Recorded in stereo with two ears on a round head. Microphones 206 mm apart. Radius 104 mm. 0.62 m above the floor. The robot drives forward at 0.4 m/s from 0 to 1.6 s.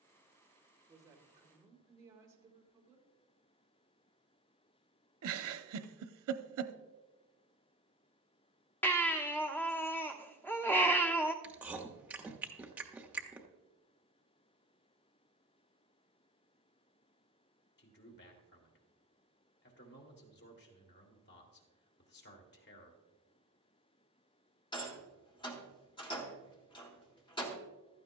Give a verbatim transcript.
Was that a criminal in the eyes of the Republic? She drew back from it. After a moment's absorption in her own thoughts, with a start of terror,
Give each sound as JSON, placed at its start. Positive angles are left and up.
{"t": 0.9, "sound": "a woman speaking", "side_deg": -15, "distance_m": 2.0}
{"t": 5.2, "sound": "a giggle", "side_deg": -65, "distance_m": 0.7}
{"t": 8.8, "sound": "a baby crying", "side_deg": 10, "distance_m": 0.9}
{"t": 11.4, "sound": "chewing", "side_deg": -5, "distance_m": 1.0}
{"t": 17.8, "sound": "a man speaking", "side_deg": 50, "distance_m": 2.0}
{"t": 24.7, "sound": "a rattle", "side_deg": 20, "distance_m": 1.5}